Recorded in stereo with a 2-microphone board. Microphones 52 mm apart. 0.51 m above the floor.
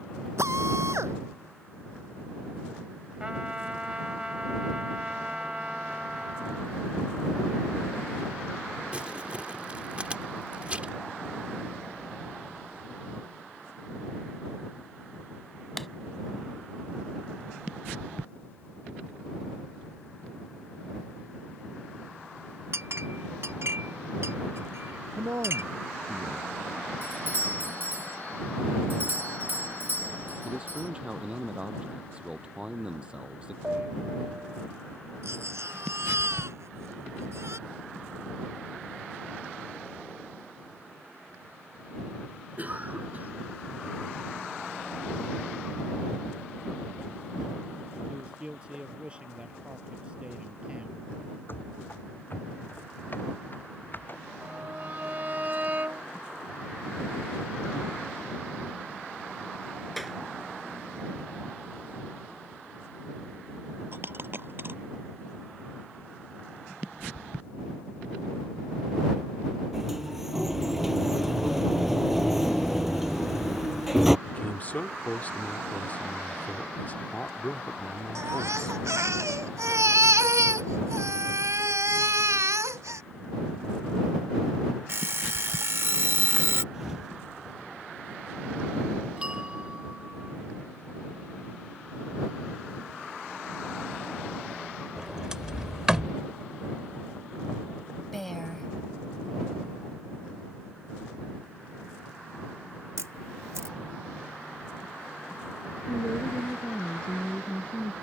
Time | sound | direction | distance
0.4 | a drill | 65° right (ahead or behind) | ?
3.2 | a trumpet | 20° right (ahead or behind) | ?
8.9 | crumpling | 25° right (ahead or behind) | ?
15.8 | a clap | centre (ahead or behind) | ?
22.7 | a clink | 65° right (ahead or behind) | ?
25.2 | a man speaking | 85° right | ?
27.0 | a doorbell | 45° right (ahead or behind) | ?
30.4 | a man speaking | 20° right (ahead or behind) | ?
33.6 | a piano | 45° right (ahead or behind) | ?
35.2 | a baby crying | 65° right (ahead or behind) | ?
42.6 | a cough | 35° right (ahead or behind) | ?
48.1 | a man speaking | 25° right (ahead or behind) | ?
51.5 | running footsteps | 45° left (ahead or behind) | ?
54.4 | a violin | 40° right (ahead or behind) | ?
60.0 | a clap | centre (ahead or behind) | ?
63.9 | a dropped coin | 50° right (ahead or behind) | ?
69.7 | a sliding door | 5° right (ahead or behind) | ?
74.3 | a man speaking | 35° left (ahead or behind) | ?
78.2 | a baby crying | 85° right | ?
84.9 | an alarm clock | 55° right (ahead or behind) | ?
86.7 | a thud | 10° right (ahead or behind) | ?
89.2 | a bell | 25° right (ahead or behind) | ?
95.0 | a sliding door | 15° right (ahead or behind) | ?
98.1 | a woman speaking | 5° left (ahead or behind) | ?
103.0 | a camera shutter | 75° right (ahead or behind) | ?
105.9 | a woman speaking | 25° left (ahead or behind) | ?